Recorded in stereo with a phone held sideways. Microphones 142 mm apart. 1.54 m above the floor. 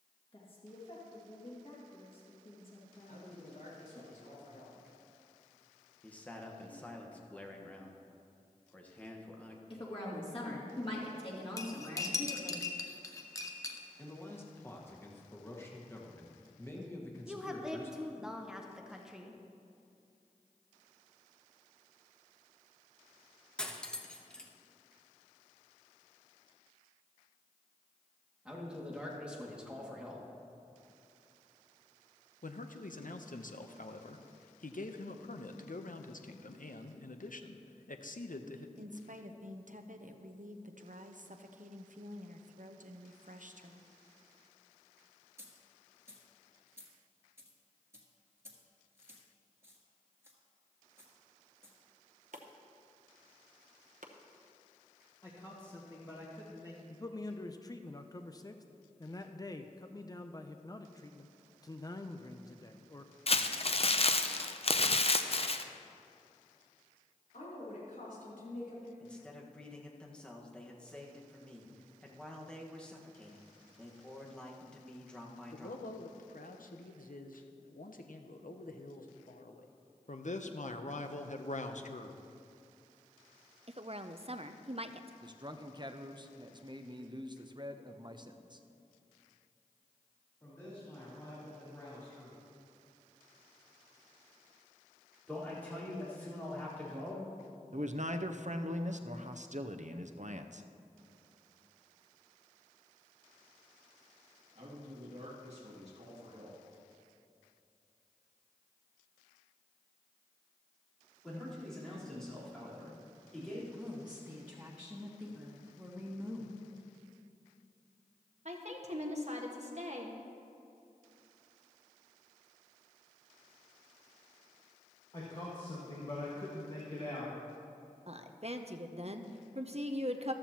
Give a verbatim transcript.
That's the effect of moving backwards with things like that. How did the darkness of his call for help? He sat up in silence, glaring around, for his hands were un- If it were only summer, he might get taken on somewhere and secretly. In the last plot against the Russian government, many of the conspirators... You have lived too long out of the country. Out into the darkness went his call for help. When Hercules announced himself, however, he gave him a permit to go round his kingdom and, in addition, acceded to his... In spite of being tepid, it relieved the dry, suffocating feeling in her throat and refreshed her. I caught something, but I couldn't make it. He put me under his treatment October sixth, and that day cut me down by hypnotic treatment to nine grains a day, or... I know what it cost you to make up... Instead of breathing it themselves, they had saved it for me, and while they were suffocating, they poured life into me drop by drop. The roll-up of the proud city of Ziz once again rode over the hills and far away. From this, my arrival had roused her. If it were only summer, he might get... This drunken carouse has made me lose the thread of my sentence. From this, my arrival had roused her. Don't I tell you that soon I'll have to go? There was neither friendliness nor hostility in his glance. Out into the darkness with his call for help. When Hercules announced himself, however, he gave Bruce the attraction of the earth were removed. I thanked him and decided to stay. I caught something, but I couldn't make it out. I fancied it then, from seeing you had cut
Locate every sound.
0.3 s a woman speaking: 40° left (ahead or behind), 2 m
3.1 s a man speaking: 60° left (ahead or behind), 4.5 m
6.0 s a man speaking: 10° left (ahead or behind), 1.3 m
9.7 s a woman speaking: 40° left (ahead or behind), 2.5 m
11.6 s cutlery clinking: 20° left (ahead or behind), 0.8 m
14.0 s a man speaking: 15° left (ahead or behind), 1.5 m
17.2 s a woman speaking: 5° right (ahead or behind), 0.9 m
23.6 s cutlery clinking: 5° left (ahead or behind), 0.9 m
28.4 s a man speaking: 5° right (ahead or behind), 2 m
32.4 s a man speaking: 70° left (ahead or behind), 0.8 m
38.8 s a woman speaking: 65° right (ahead or behind), 0.7 m
45.4 s a dropped coin: 20° right (ahead or behind), 1.7 m
52.3 s chopping: 65° right (ahead or behind), 0.9 m
55.2 s a man speaking: 30° left (ahead or behind), 1.5 m
56.9 s a man speaking: 25° left (ahead or behind), 0.5 m
63.3 s crumpling: 45° left (ahead or behind), 0.5 m
67.3 s a woman speaking: 70° left (ahead or behind), 4 m
69.0 s a man speaking: 5° left (ahead or behind), 1.5 m
75.5 s a man speaking: 75° left (ahead or behind), 0.9 m
80.1 s a man speaking: 60° left (ahead or behind), 0.8 m
83.7 s a woman speaking: 45° right (ahead or behind), 0.5 m
85.2 s a man speaking: 30° right (ahead or behind), 0.7 m
90.4 s a man speaking: 25° left (ahead or behind), 3.5 m
95.3 s a man speaking: 10° left (ahead or behind), 4 m
97.7 s a man speaking: 60° right (ahead or behind), 0.6 m
104.5 s a man speaking: 50° right (ahead or behind), 2.5 m
111.2 s a man speaking: 5° left (ahead or behind), 4 m
113.7 s a woman speaking: 10° right (ahead or behind), 1.2 m
118.5 s a woman speaking: 55° right (ahead or behind), 1.5 m
125.1 s a man speaking: 35° left (ahead or behind), 1.7 m
128.1 s a woman speaking: 50° right (ahead or behind), 0.7 m